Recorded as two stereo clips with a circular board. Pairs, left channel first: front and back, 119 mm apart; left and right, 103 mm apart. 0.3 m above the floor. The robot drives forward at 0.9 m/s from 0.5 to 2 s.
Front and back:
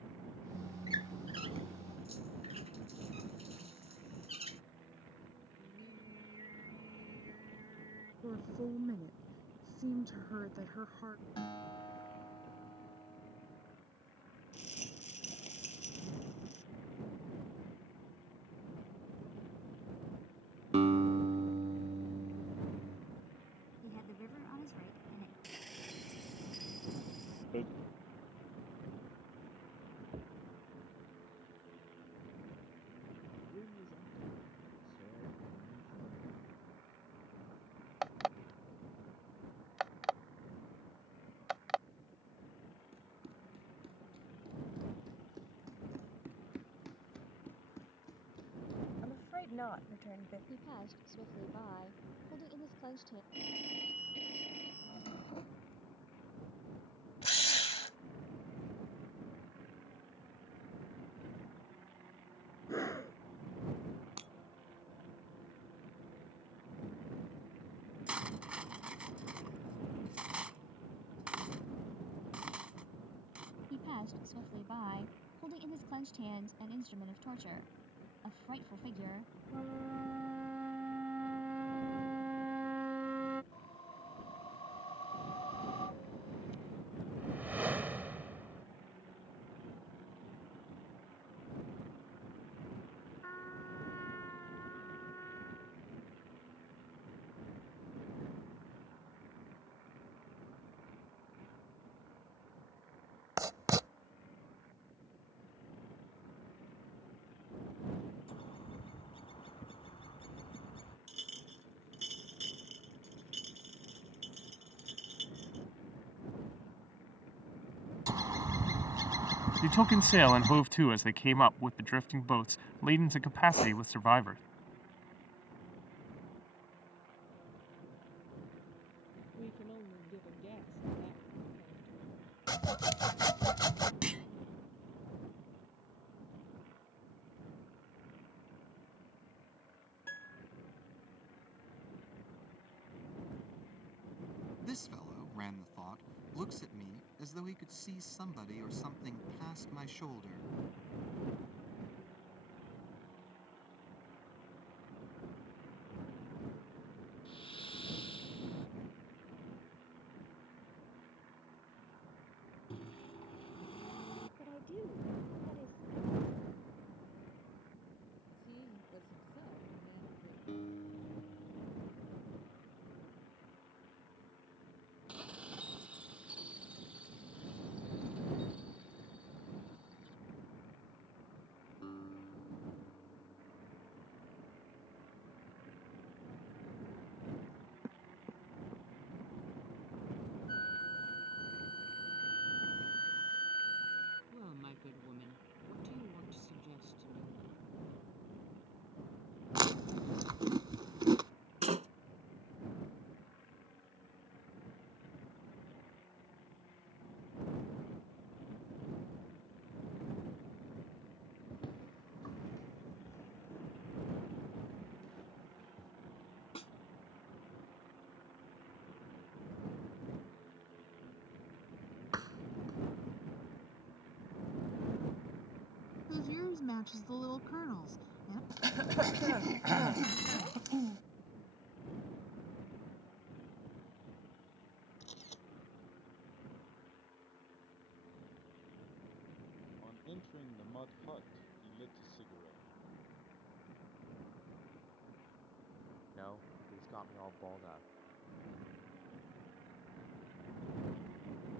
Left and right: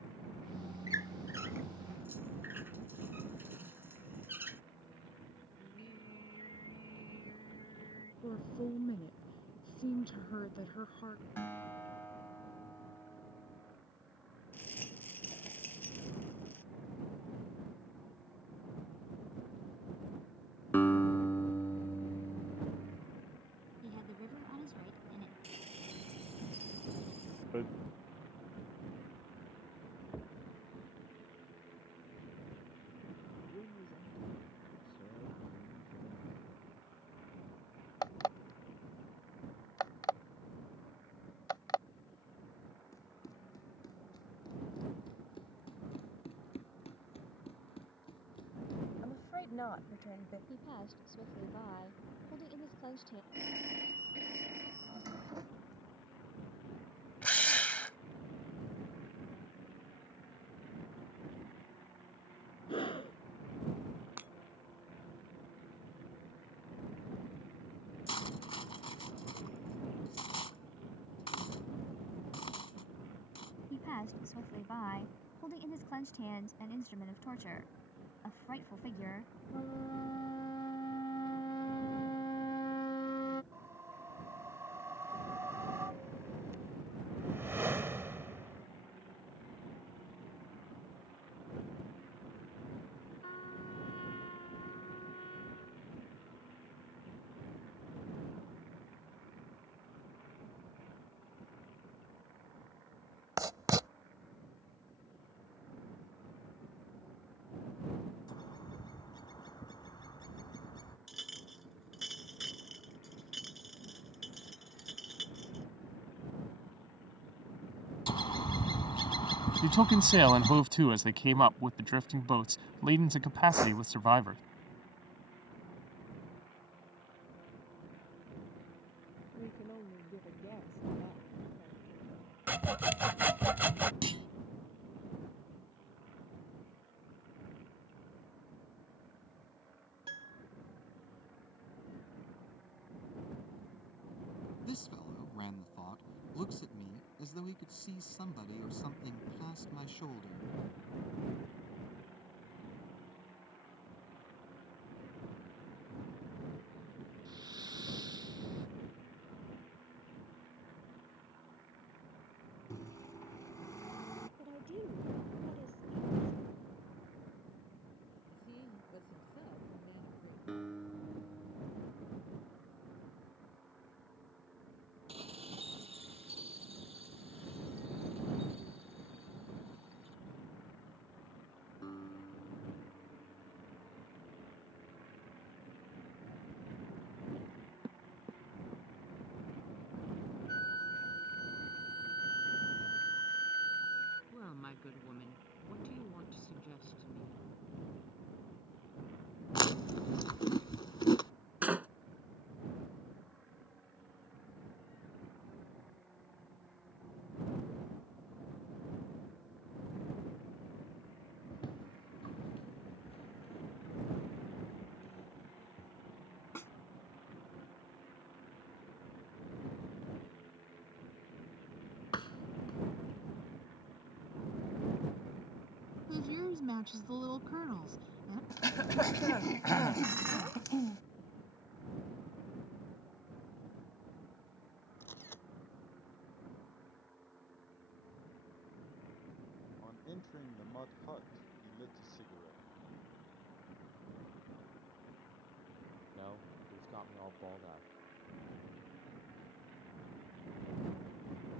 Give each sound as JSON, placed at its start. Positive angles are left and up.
{"t": 0.9, "sound": "a squeak", "azimuth_deg": -135}
{"t": 5.6, "sound": "singing", "azimuth_deg": 125}
{"t": 8.2, "sound": "a woman speaking", "azimuth_deg": 125}
{"t": 11.4, "sound": "a guitar", "azimuth_deg": 25}
{"t": 14.5, "sound": "a rattle", "azimuth_deg": 15}
{"t": 20.7, "sound": "a guitar", "azimuth_deg": 160}
{"t": 23.8, "sound": "a woman speaking", "azimuth_deg": -65}
{"t": 25.4, "sound": "dishes clattering", "azimuth_deg": -90}
{"t": 27.5, "sound": "hammering", "azimuth_deg": -20}
{"t": 30.1, "sound": "a thud", "azimuth_deg": 180}
{"t": 33.4, "sound": "a man speaking", "azimuth_deg": 55}
{"t": 38.0, "sound": "an alarm clock", "azimuth_deg": 95}
{"t": 42.9, "sound": "running footsteps", "azimuth_deg": 145}
{"t": 49.0, "sound": "a woman speaking", "azimuth_deg": 55}
{"t": 50.5, "sound": "a woman speaking", "azimuth_deg": 50}
{"t": 53.3, "sound": "a phone ringing", "azimuth_deg": -25}
{"t": 54.8, "sound": "a drawer", "azimuth_deg": -40}
{"t": 57.2, "sound": "a drill", "azimuth_deg": 15}
{"t": 62.7, "sound": "a scream", "azimuth_deg": 60}
{"t": 64.2, "sound": "breaking glass", "azimuth_deg": -160}
{"t": 68.1, "sound": "cutlery clinking", "azimuth_deg": 100}
{"t": 73.7, "sound": "a woman speaking", "azimuth_deg": 150}
{"t": 79.5, "sound": "a flute", "azimuth_deg": 110}
{"t": 83.5, "sound": "a whoosh", "azimuth_deg": -30}
{"t": 87.2, "sound": "a whoosh", "azimuth_deg": -125}
{"t": 93.2, "sound": "a trumpet", "azimuth_deg": 65}
{"t": 103.4, "sound": "writing", "azimuth_deg": -130}
{"t": 108.3, "sound": "a bird", "azimuth_deg": 40}
{"t": 111.1, "sound": "a clink", "azimuth_deg": 180}
{"t": 118.1, "sound": "a bird", "azimuth_deg": 120}
{"t": 119.6, "sound": "a man speaking", "azimuth_deg": -70}
{"t": 123.5, "sound": "a whoosh", "azimuth_deg": -30}
{"t": 129.4, "sound": "a woman speaking", "azimuth_deg": 25}
{"t": 132.5, "sound": "sawing", "azimuth_deg": -30}
{"t": 134.0, "sound": "a clunk", "azimuth_deg": -100}
{"t": 140.1, "sound": "a piano", "azimuth_deg": -70}
{"t": 144.6, "sound": "a man speaking", "azimuth_deg": 90}
{"t": 157.2, "sound": "a hiss", "azimuth_deg": -40}
{"t": 162.7, "sound": "a microwave", "azimuth_deg": 35}
{"t": 164.4, "sound": "a woman speaking", "azimuth_deg": -75}
{"t": 168.3, "sound": "a woman speaking", "azimuth_deg": 50}
{"t": 170.5, "sound": "a guitar", "azimuth_deg": -10}
{"t": 175.1, "sound": "dishes clattering", "azimuth_deg": -100}
{"t": 181.8, "sound": "a guitar", "azimuth_deg": 45}
{"t": 187.5, "sound": "knocking", "azimuth_deg": -115}
{"t": 190.5, "sound": "a flute", "azimuth_deg": 45}
{"t": 194.3, "sound": "a woman speaking", "azimuth_deg": 165}
{"t": 199.6, "sound": "chewing", "azimuth_deg": 130}
{"t": 201.6, "sound": "a door slam", "azimuth_deg": -165}
{"t": 211.5, "sound": "footsteps", "azimuth_deg": 45}
{"t": 216.6, "sound": "a snare drum", "azimuth_deg": 25}
{"t": 222.1, "sound": "a door slam", "azimuth_deg": 125}
{"t": 226.1, "sound": "a woman speaking", "azimuth_deg": -55}
{"t": 228.5, "sound": "throat clearing", "azimuth_deg": 135}
{"t": 230.0, "sound": "dishes clattering", "azimuth_deg": -25}
{"t": 235.0, "sound": "a camera shutter", "azimuth_deg": 20}
{"t": 239.8, "sound": "a man speaking", "azimuth_deg": 35}
{"t": 246.1, "sound": "a man speaking", "azimuth_deg": -80}